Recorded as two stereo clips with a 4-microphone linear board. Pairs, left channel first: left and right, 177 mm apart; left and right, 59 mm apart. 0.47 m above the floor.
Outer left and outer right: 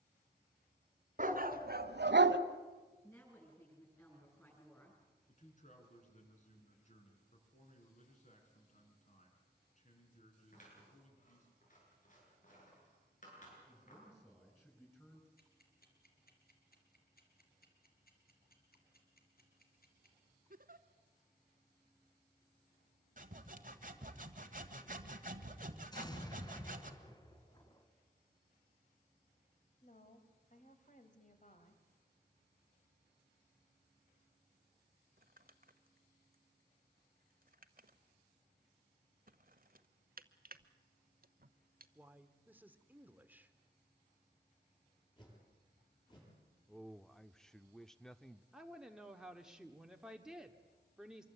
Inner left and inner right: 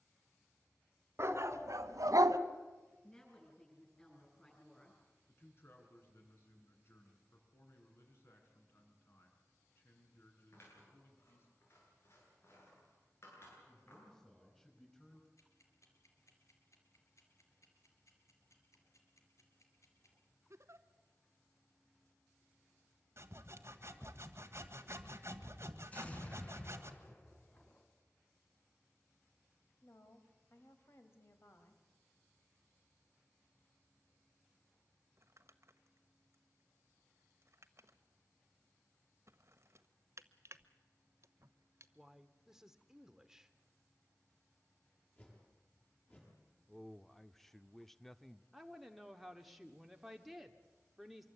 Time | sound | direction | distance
1.2 | a dog barking | 50° right (ahead or behind) | 1.6 m
3.0 | a woman speaking | 15° left (ahead or behind) | 8 m
5.3 | a man speaking | 45° left (ahead or behind) | 5.5 m
10.5 | scissors | 45° left (ahead or behind) | 9 m
13.7 | a man speaking | 15° left (ahead or behind) | 6 m
15.4 | ticking | 60° left (ahead or behind) | 3.5 m
20.5 | a giggle | 55° right (ahead or behind) | 0.9 m
23.2 | sawing | 50° right (ahead or behind) | 1.6 m
25.9 | an explosion | 25° left (ahead or behind) | 2.5 m
29.8 | a woman speaking | 45° left (ahead or behind) | 3 m
35.2 | crumpling | 55° right (ahead or behind) | 1.1 m
40.2 | crushing | 55° right (ahead or behind) | 0.9 m
42.0 | a man speaking | 10° right (ahead or behind) | 1.3 m
45.2 | a whoosh | 25° left (ahead or behind) | 8 m
46.7 | a man speaking | 5° left (ahead or behind) | 0.8 m
48.5 | a woman speaking | 5° right (ahead or behind) | 1.2 m